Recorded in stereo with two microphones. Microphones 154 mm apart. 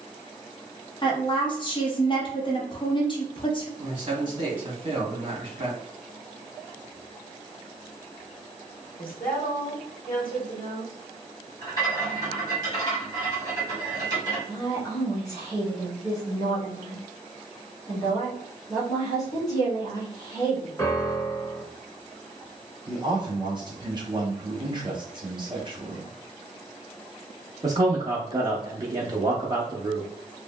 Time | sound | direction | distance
1.0 | a woman speaking | 35° left (ahead or behind) | 1.0 m
3.8 | a man speaking | 35° right (ahead or behind) | 1.6 m
9.0 | a woman speaking | 65° left (ahead or behind) | 1.7 m
11.6 | a rattle | 25° left (ahead or behind) | 1.9 m
14.5 | a woman speaking | 25° left (ahead or behind) | 1.5 m
20.8 | a piano | 25° left (ahead or behind) | 1.1 m
22.9 | a man speaking | 30° right (ahead or behind) | 1.1 m
27.6 | a man speaking | 25° right (ahead or behind) | 0.6 m